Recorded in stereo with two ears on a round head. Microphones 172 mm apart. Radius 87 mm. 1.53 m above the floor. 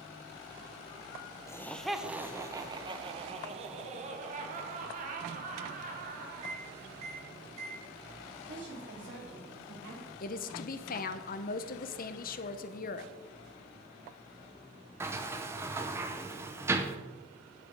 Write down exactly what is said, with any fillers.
It is to be found on most of the sandy shores of Europe.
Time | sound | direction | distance
1.5 | laughter | 15° left (ahead or behind) | 0.7 m
6.4 | a microwave | 40° right (ahead or behind) | 3.5 m
8.5 | a woman speaking | 60° right (ahead or behind) | 3.5 m
10.2 | a woman speaking | 45° left (ahead or behind) | 0.6 m
15.0 | a sliding door | 15° right (ahead or behind) | 0.6 m